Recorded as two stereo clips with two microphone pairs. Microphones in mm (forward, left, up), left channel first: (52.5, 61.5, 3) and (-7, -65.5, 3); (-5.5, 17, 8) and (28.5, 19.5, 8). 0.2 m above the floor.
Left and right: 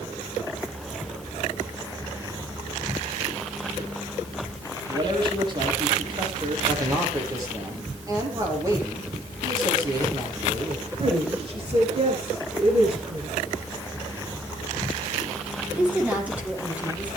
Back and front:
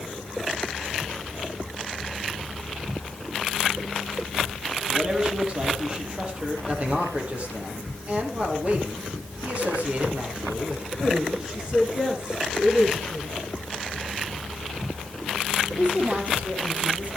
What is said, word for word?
Whatever she looks like, you should trust her like an operate this one. And while waiting, be associated naturally with food. She said yes, it is food. Is the knock is written in Jesus?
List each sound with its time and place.
4.9 s a man speaking: 60° right, 5.5 m
6.7 s a man speaking: 50° right, 5.5 m
11.0 s a woman speaking: 65° right, 9.5 m
15.8 s a woman speaking: 35° right, 6.5 m